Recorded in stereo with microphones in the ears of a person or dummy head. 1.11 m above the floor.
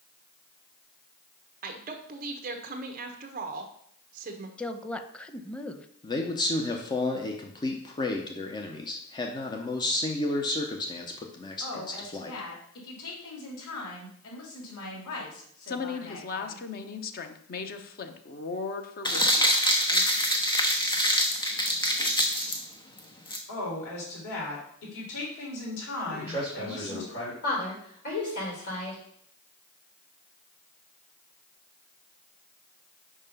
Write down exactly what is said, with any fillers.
I don't believe they're coming after all, said Mar- Gil Gluck couldn't move. They would soon have fallen a complete prey to their enemies, had not a most singular circumstance put the Mexicans oh, to flight. Bad. If you take things in time and listen to my advice, summoning his last remaining strength, Major Flint roared for wisdom. Oh, as to that, if you take things in time... The trespassers are private... Father, are you satisfied?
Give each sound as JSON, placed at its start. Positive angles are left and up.
{"t": 1.6, "sound": "a woman speaking", "side_deg": -40, "distance_m": 1.0}
{"t": 4.6, "sound": "a woman speaking", "side_deg": 5, "distance_m": 0.6}
{"t": 6.0, "sound": "a man speaking", "side_deg": 20, "distance_m": 0.7}
{"t": 11.6, "sound": "a woman speaking", "side_deg": 75, "distance_m": 3.0}
{"t": 15.7, "sound": "a woman speaking", "side_deg": 45, "distance_m": 0.7}
{"t": 19.1, "sound": "crumpling", "side_deg": 20, "distance_m": 0.9}
{"t": 23.5, "sound": "a woman speaking", "side_deg": 85, "distance_m": 3.5}
{"t": 26.0, "sound": "a man speaking", "side_deg": 20, "distance_m": 3.5}
{"t": 27.4, "sound": "a woman speaking", "side_deg": 45, "distance_m": 4.0}